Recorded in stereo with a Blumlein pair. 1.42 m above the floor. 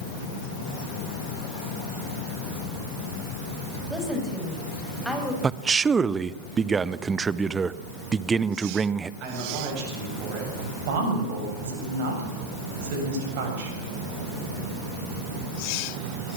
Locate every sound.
3.9 s a woman speaking: 5° right, 7 m
5.4 s a man speaking: 15° right, 0.7 m
9.2 s a man speaking: 40° right, 8.5 m
10.6 s a woman speaking: 50° right, 7.5 m